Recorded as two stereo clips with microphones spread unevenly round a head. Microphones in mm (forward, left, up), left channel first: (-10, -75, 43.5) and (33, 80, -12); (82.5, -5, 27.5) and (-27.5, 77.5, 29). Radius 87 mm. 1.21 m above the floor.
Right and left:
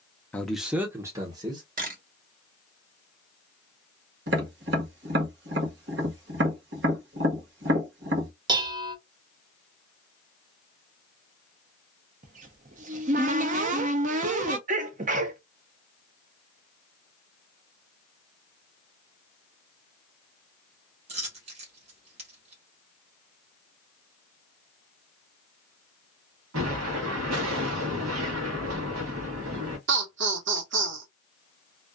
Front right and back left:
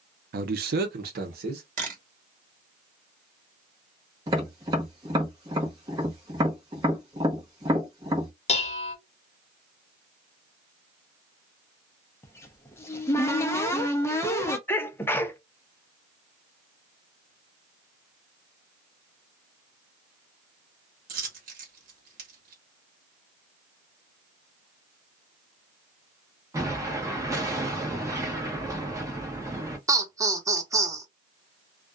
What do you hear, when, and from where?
0.3 s a man speaking: 170° left, 0.6 m; by 1.6 s 135° left, 1.1 m
1.8 s a camera shutter: 120° left, 1.4 m
4.3 s tapping: 95° left, 1.1 m
8.5 s dishes clattering: 5° left, 0.9 m
12.2 s a cupboard door: 25° left, 0.6 m
14.7 s a sneeze: 40° left, 0.9 m
21.1 s a dropped coin: 135° left, 1.2 m
26.5 s an explosion: 75° left, 1.1 m
29.9 s laughter: 75° left, 1.3 m